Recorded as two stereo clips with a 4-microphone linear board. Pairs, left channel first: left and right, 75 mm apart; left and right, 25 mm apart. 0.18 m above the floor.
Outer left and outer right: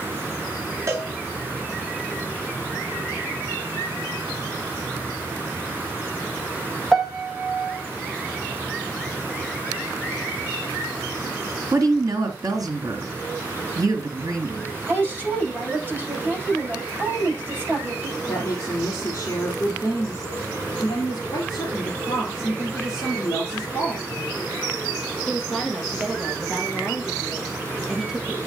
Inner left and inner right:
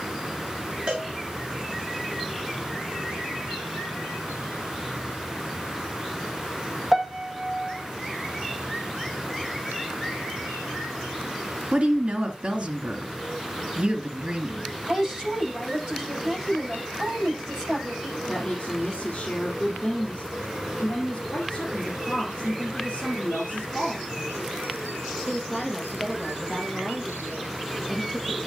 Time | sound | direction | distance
0.9 | a cowbell | 35° right (ahead or behind) | 4 m
6.9 | a piano | centre (ahead or behind) | 2 m
11.7 | a woman speaking | 55° right (ahead or behind) | 1.9 m
14.9 | a woman speaking | 25° right (ahead or behind) | 7.5 m
18.3 | a woman speaking | 35° left (ahead or behind) | 2 m
25.3 | a woman speaking | 5° right (ahead or behind) | 4 m